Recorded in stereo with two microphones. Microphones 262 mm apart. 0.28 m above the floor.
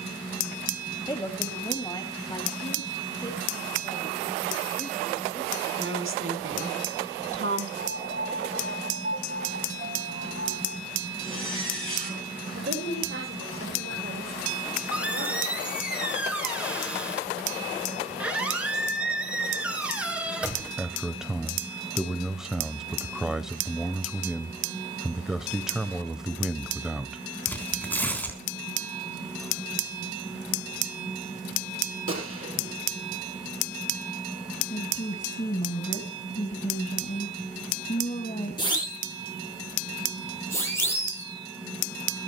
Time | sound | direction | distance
1.1 | a woman speaking | 15° left (ahead or behind) | 1.7 m
5.8 | a woman speaking | 50° right (ahead or behind) | 3 m
7.8 | a piano | 40° right (ahead or behind) | 1.4 m
11.2 | a zipper | 50° right (ahead or behind) | 7 m
12.6 | a woman speaking | 50° right (ahead or behind) | 9.5 m
14.7 | a squeak | 5° right (ahead or behind) | 2.5 m
20.8 | a man speaking | centre (ahead or behind) | 0.9 m
27.5 | tearing paper | 5° left (ahead or behind) | 3.5 m
32.1 | a gunshot | 55° right (ahead or behind) | 7 m
34.7 | a woman speaking | 30° left (ahead or behind) | 1.9 m
38.6 | a siren | 15° left (ahead or behind) | 7.5 m